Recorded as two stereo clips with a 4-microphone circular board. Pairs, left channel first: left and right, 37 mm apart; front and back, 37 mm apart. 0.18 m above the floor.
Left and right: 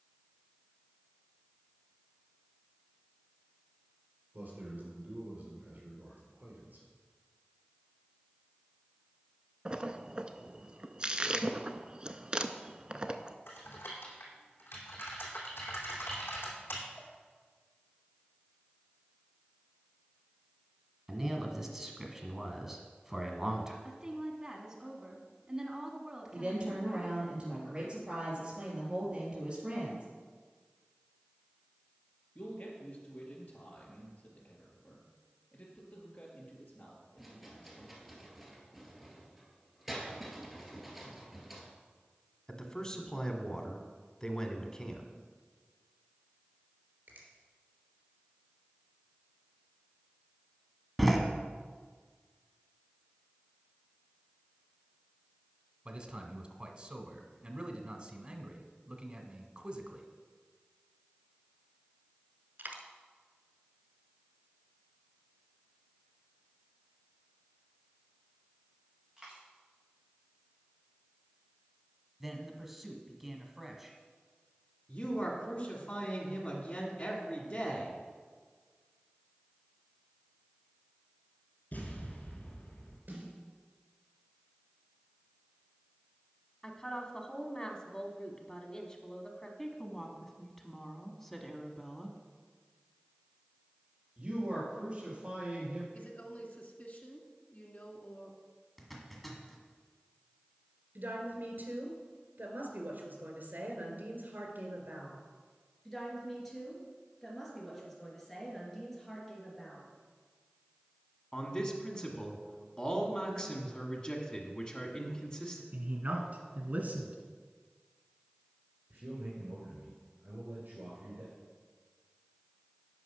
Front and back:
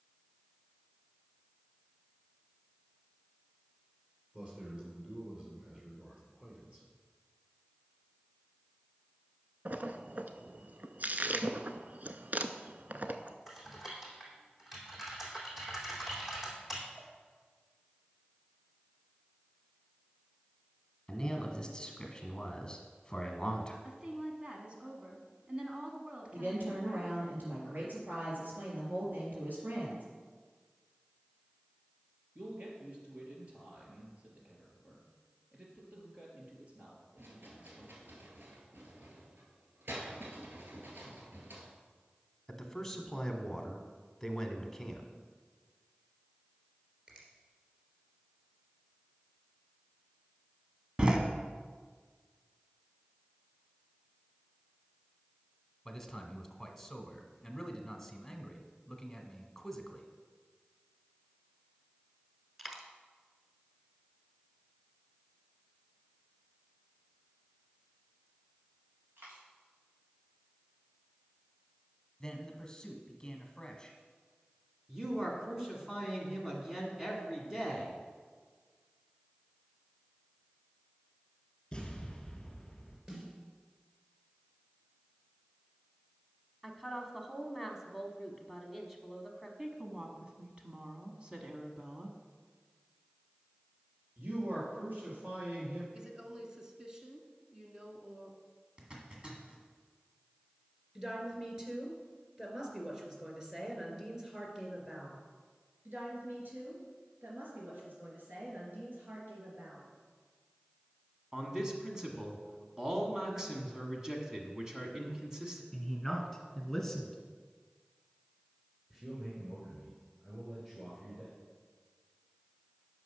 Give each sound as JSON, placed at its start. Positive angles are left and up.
{"t": 4.3, "sound": "a man speaking", "azimuth_deg": -125, "distance_m": 4.0}
{"t": 9.7, "sound": "a splash", "azimuth_deg": -150, "distance_m": 0.5}
{"t": 13.5, "sound": "typing on a keyboard", "azimuth_deg": 95, "distance_m": 2.5}
{"t": 17.0, "sound": "dripping", "azimuth_deg": 140, "distance_m": 1.6}
{"t": 21.1, "sound": "a man speaking", "azimuth_deg": -25, "distance_m": 1.3}
{"t": 23.8, "sound": "a woman speaking", "azimuth_deg": -150, "distance_m": 1.2}
{"t": 26.3, "sound": "a woman speaking", "azimuth_deg": -150, "distance_m": 3.5}
{"t": 32.4, "sound": "a man speaking", "azimuth_deg": 125, "distance_m": 3.0}
{"t": 37.2, "sound": "a rattle", "azimuth_deg": 180, "distance_m": 2.0}
{"t": 42.5, "sound": "a man speaking", "azimuth_deg": 65, "distance_m": 1.0}
{"t": 47.1, "sound": "a finger snap", "azimuth_deg": -120, "distance_m": 3.0}
{"t": 51.0, "sound": "a door slam", "azimuth_deg": 175, "distance_m": 1.1}
{"t": 55.9, "sound": "a man speaking", "azimuth_deg": -75, "distance_m": 1.1}
{"t": 62.6, "sound": "a dropped coin", "azimuth_deg": -95, "distance_m": 1.1}
{"t": 69.2, "sound": "a dropped coin", "azimuth_deg": -175, "distance_m": 3.5}
{"t": 72.2, "sound": "a man speaking", "azimuth_deg": -15, "distance_m": 1.1}
{"t": 74.9, "sound": "a man speaking", "azimuth_deg": 110, "distance_m": 1.9}
{"t": 81.7, "sound": "an explosion", "azimuth_deg": 60, "distance_m": 2.5}
{"t": 83.1, "sound": "a snare drum", "azimuth_deg": -120, "distance_m": 3.5}
{"t": 86.6, "sound": "a woman speaking", "azimuth_deg": 100, "distance_m": 1.1}
{"t": 89.6, "sound": "a woman speaking", "azimuth_deg": 160, "distance_m": 1.2}
{"t": 94.2, "sound": "a man speaking", "azimuth_deg": -150, "distance_m": 3.5}
{"t": 95.9, "sound": "a woman speaking", "azimuth_deg": 110, "distance_m": 1.5}
{"t": 98.8, "sound": "a zipper", "azimuth_deg": 165, "distance_m": 1.7}
{"t": 101.0, "sound": "a woman speaking", "azimuth_deg": -115, "distance_m": 2.0}
{"t": 105.8, "sound": "a woman speaking", "azimuth_deg": 170, "distance_m": 3.5}
{"t": 111.3, "sound": "a man speaking", "azimuth_deg": 120, "distance_m": 1.4}
{"t": 115.7, "sound": "a man speaking", "azimuth_deg": -80, "distance_m": 1.8}
{"t": 118.9, "sound": "a man speaking", "azimuth_deg": -115, "distance_m": 2.5}